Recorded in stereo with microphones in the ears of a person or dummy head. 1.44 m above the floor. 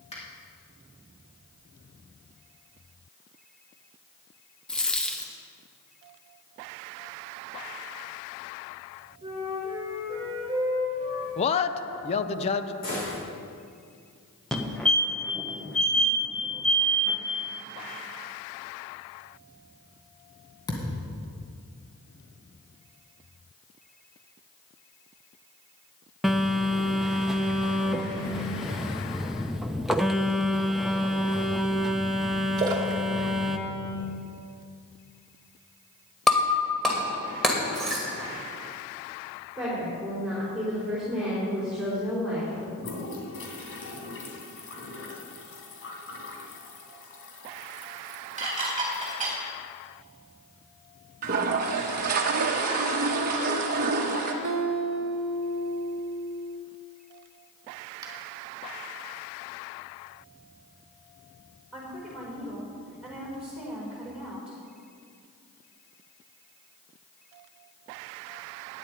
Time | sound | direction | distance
0.1 | a finger snap | 30° left (ahead or behind) | 3 m
4.7 | a dropped coin | 5° left (ahead or behind) | 0.7 m
9.2 | a flute | 20° right (ahead or behind) | 4 m
11.4 | a man speaking | 35° left (ahead or behind) | 0.8 m
12.8 | a gunshot | 45° left (ahead or behind) | 5 m
14.5 | a fire alarm | 5° left (ahead or behind) | 1.1 m
20.7 | a thud | 20° left (ahead or behind) | 2.5 m
26.2 | a phone buzzing | centre (ahead or behind) | 0.7 m
32.6 | a splash | 25° right (ahead or behind) | 1.8 m
36.3 | breaking glass | centre (ahead or behind) | 2 m
39.5 | a woman speaking | 5° right (ahead or behind) | 3.5 m
42.8 | a toilet flushing | 70° left (ahead or behind) | 3 m
48.4 | dishes clattering | 25° right (ahead or behind) | 2.5 m
51.2 | a toilet flushing | 45° right (ahead or behind) | 1.2 m
54.4 | a guitar | 60° right (ahead or behind) | 1.1 m
58.0 | a finger snap | 20° right (ahead or behind) | 3 m
61.7 | a woman speaking | 5° right (ahead or behind) | 4 m